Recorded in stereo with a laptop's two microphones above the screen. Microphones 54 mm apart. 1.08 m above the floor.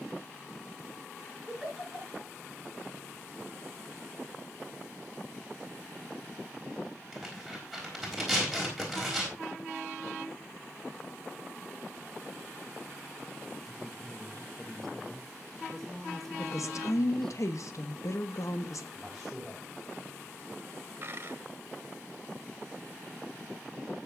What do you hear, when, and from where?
1.5 s a giggle: 5° right (ahead or behind), 7 m
7.1 s tearing paper: centre (ahead or behind), 4 m
13.7 s a man speaking: centre (ahead or behind), 0.9 m
16.4 s a woman speaking: 65° left (ahead or behind), 1.3 m
18.9 s a man speaking: centre (ahead or behind), 4.5 m
21.0 s a dropped coin: 40° right (ahead or behind), 1.3 m